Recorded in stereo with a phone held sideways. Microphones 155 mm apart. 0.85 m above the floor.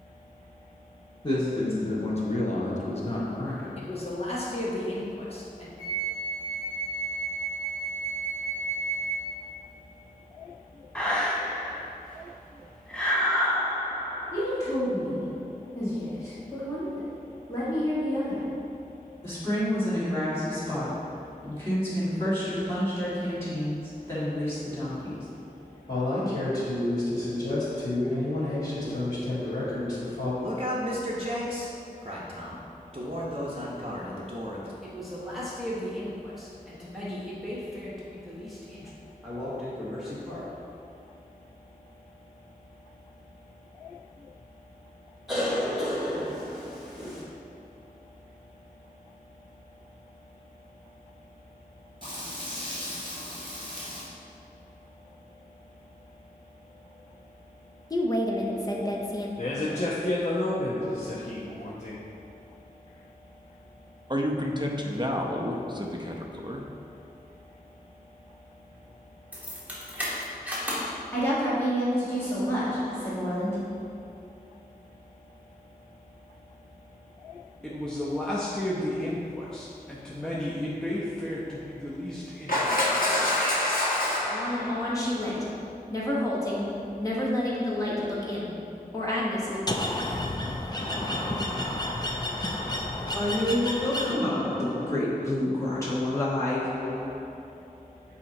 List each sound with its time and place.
1.2 s a man speaking: 30° left (ahead or behind), 2.0 m; by 3.7 s 15° left (ahead or behind), 1.2 m
3.8 s a man speaking: 40° left (ahead or behind), 1.2 m
5.8 s a flute: 10° right (ahead or behind), 1.7 m
10.9 s breathing: 5° left (ahead or behind), 1.1 m
14.3 s a woman speaking: 20° left (ahead or behind), 1.5 m
19.2 s a woman speaking: 15° left (ahead or behind), 2 m
25.9 s a man speaking: 30° left (ahead or behind), 2 m
30.4 s a man speaking: 40° right (ahead or behind), 0.7 m
34.8 s a man speaking: centre (ahead or behind), 1.4 m
39.2 s a man speaking: 5° right (ahead or behind), 1.3 m
45.3 s a cough: 5° right (ahead or behind), 1.9 m
52.0 s frying: 30° right (ahead or behind), 2 m
57.9 s a woman speaking: 25° left (ahead or behind), 0.6 m
59.4 s a man speaking: 45° left (ahead or behind), 0.8 m
64.1 s a man speaking: 30° right (ahead or behind), 0.6 m
69.3 s keys jangling: 10° right (ahead or behind), 1.2 m
71.1 s a woman speaking: 15° left (ahead or behind), 1.9 m
77.6 s a man speaking: 5° left (ahead or behind), 0.6 m
82.5 s crushing: 60° left (ahead or behind), 1.3 m
84.3 s a woman speaking: 20° left (ahead or behind), 1.1 m
89.7 s a bird: 25° left (ahead or behind), 0.5 m
93.1 s a woman speaking: 20° left (ahead or behind), 1.2 m